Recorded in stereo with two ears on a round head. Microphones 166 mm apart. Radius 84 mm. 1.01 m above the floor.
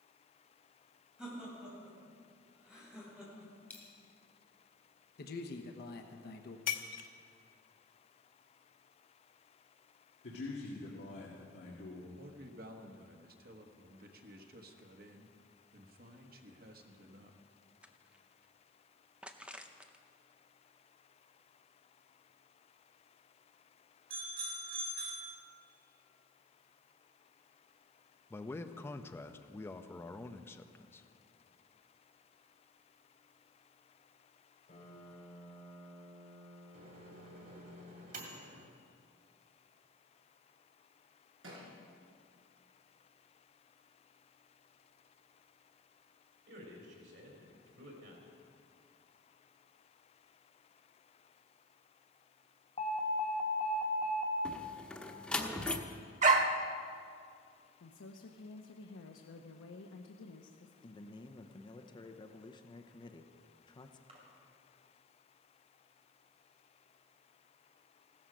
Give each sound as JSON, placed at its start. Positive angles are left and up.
{"t": 1.2, "sound": "laughter", "side_deg": -5, "distance_m": 6.5}
{"t": 3.7, "sound": "a dropped coin", "side_deg": 10, "distance_m": 2.5}
{"t": 5.2, "sound": "a man speaking", "side_deg": 55, "distance_m": 1.1}
{"t": 6.7, "sound": "breaking glass", "side_deg": 50, "distance_m": 1.0}
{"t": 10.2, "sound": "a man speaking", "side_deg": 60, "distance_m": 1.9}
{"t": 12.2, "sound": "a man speaking", "side_deg": -55, "distance_m": 1.3}
{"t": 17.8, "sound": "crushing", "side_deg": -5, "distance_m": 0.6}
{"t": 24.1, "sound": "a bicycle bell", "side_deg": -70, "distance_m": 5.0}
{"t": 28.3, "sound": "a man speaking", "side_deg": 15, "distance_m": 0.7}
{"t": 34.7, "sound": "a piano", "side_deg": 45, "distance_m": 4.5}
{"t": 36.7, "sound": "a microwave", "side_deg": -50, "distance_m": 2.5}
{"t": 41.4, "sound": "a thud", "side_deg": -70, "distance_m": 4.5}
{"t": 46.5, "sound": "a man speaking", "side_deg": -75, "distance_m": 4.0}
{"t": 52.8, "sound": "an alarm", "side_deg": 30, "distance_m": 1.7}
{"t": 54.5, "sound": "a door slam", "side_deg": 5, "distance_m": 1.0}
{"t": 56.2, "sound": "a dog barking", "side_deg": -40, "distance_m": 0.9}
{"t": 57.8, "sound": "a woman speaking", "side_deg": 75, "distance_m": 0.9}
{"t": 60.8, "sound": "a man speaking", "side_deg": 25, "distance_m": 0.9}
{"t": 64.1, "sound": "a splash", "side_deg": -35, "distance_m": 2.5}